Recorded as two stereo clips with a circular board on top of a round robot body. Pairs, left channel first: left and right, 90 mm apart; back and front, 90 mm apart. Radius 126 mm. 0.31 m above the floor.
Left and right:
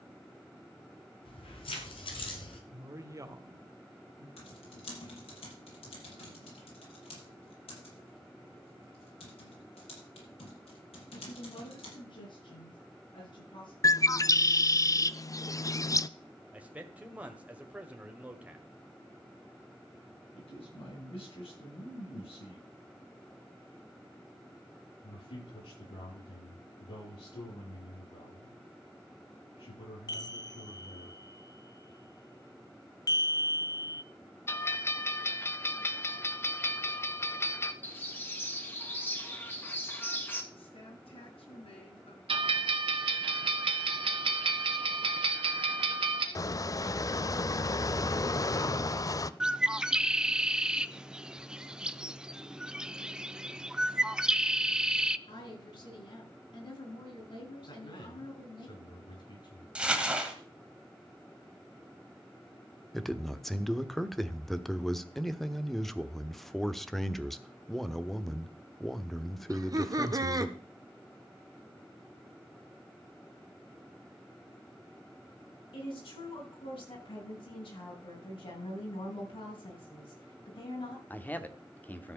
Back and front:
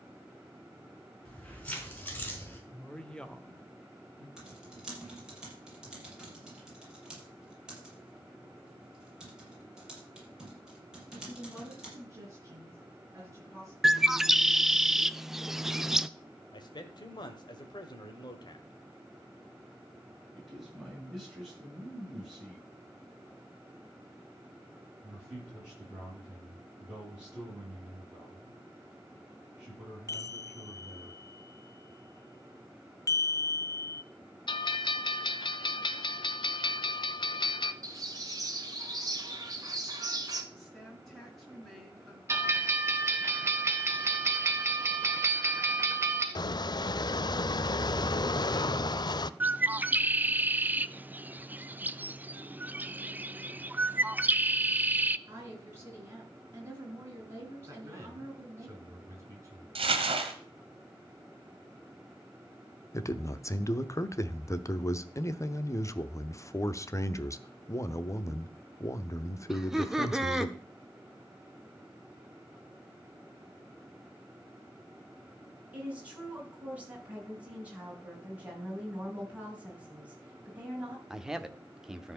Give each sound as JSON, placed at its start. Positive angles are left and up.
{"t": 1.2, "sound": "keys jangling", "azimuth_deg": 100, "distance_m": 4.0}
{"t": 2.7, "sound": "a woman speaking", "azimuth_deg": -105, "distance_m": 1.5}
{"t": 4.4, "sound": "typing on a keyboard", "azimuth_deg": 80, "distance_m": 5.5}
{"t": 11.1, "sound": "a woman speaking", "azimuth_deg": 55, "distance_m": 7.0}
{"t": 13.8, "sound": "a bird", "azimuth_deg": 80, "distance_m": 0.6}
{"t": 16.5, "sound": "a man speaking", "azimuth_deg": -160, "distance_m": 1.8}
{"t": 20.3, "sound": "a man speaking", "azimuth_deg": 85, "distance_m": 8.5}
{"t": 25.0, "sound": "a man speaking", "azimuth_deg": 80, "distance_m": 8.5}
{"t": 30.1, "sound": "a chime", "azimuth_deg": 130, "distance_m": 0.7}
{"t": 34.5, "sound": "a bell", "azimuth_deg": 150, "distance_m": 1.1}
{"t": 37.8, "sound": "a bird", "azimuth_deg": 30, "distance_m": 2.5}
{"t": 40.5, "sound": "a woman speaking", "azimuth_deg": 90, "distance_m": 5.0}
{"t": 42.3, "sound": "a bell", "azimuth_deg": -65, "distance_m": 1.4}
{"t": 46.4, "sound": "a squeak", "azimuth_deg": 140, "distance_m": 0.5}
{"t": 49.4, "sound": "a bird", "azimuth_deg": -25, "distance_m": 0.7}
{"t": 55.3, "sound": "a woman speaking", "azimuth_deg": 65, "distance_m": 5.0}
{"t": 57.7, "sound": "a man speaking", "azimuth_deg": 60, "distance_m": 7.0}
{"t": 59.8, "sound": "crumpling", "azimuth_deg": -10, "distance_m": 2.0}
{"t": 62.9, "sound": "a man speaking", "azimuth_deg": 175, "distance_m": 1.1}
{"t": 69.5, "sound": "laughter", "azimuth_deg": -85, "distance_m": 1.4}
{"t": 75.7, "sound": "a woman speaking", "azimuth_deg": 75, "distance_m": 6.0}
{"t": 81.1, "sound": "a man speaking", "azimuth_deg": 70, "distance_m": 1.4}